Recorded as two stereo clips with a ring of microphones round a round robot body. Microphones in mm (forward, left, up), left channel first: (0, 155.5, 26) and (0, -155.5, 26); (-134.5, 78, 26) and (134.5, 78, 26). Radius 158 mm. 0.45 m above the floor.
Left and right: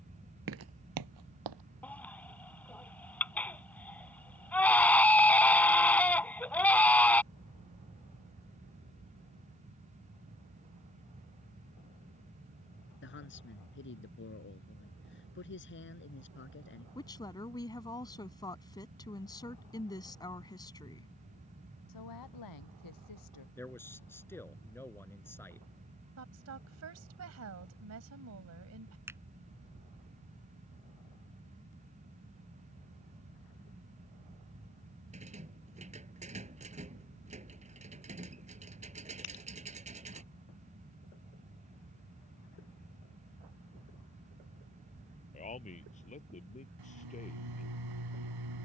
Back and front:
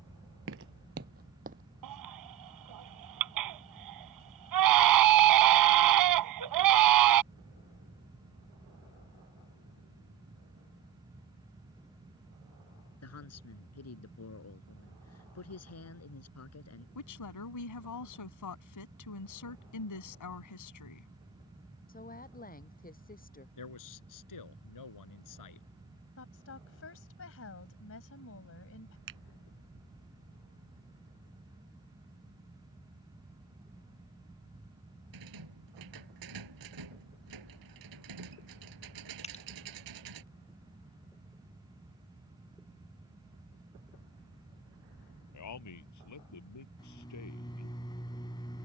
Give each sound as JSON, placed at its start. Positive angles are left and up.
{"t": 0.5, "sound": "footsteps", "azimuth_deg": -45}
{"t": 1.8, "sound": "a baby crying", "azimuth_deg": 5}
{"t": 13.0, "sound": "a man speaking", "azimuth_deg": 145}
{"t": 16.9, "sound": "a woman speaking", "azimuth_deg": 170}
{"t": 21.9, "sound": "a woman speaking", "azimuth_deg": 120}
{"t": 23.6, "sound": "a man speaking", "azimuth_deg": 175}
{"t": 26.2, "sound": "a woman speaking", "azimuth_deg": -130}
{"t": 29.1, "sound": "a finger snap", "azimuth_deg": -5}
{"t": 35.1, "sound": "a rattle", "azimuth_deg": -20}
{"t": 39.2, "sound": "dripping", "azimuth_deg": 110}
{"t": 45.3, "sound": "a man speaking", "azimuth_deg": 160}
{"t": 46.8, "sound": "a microwave", "azimuth_deg": -100}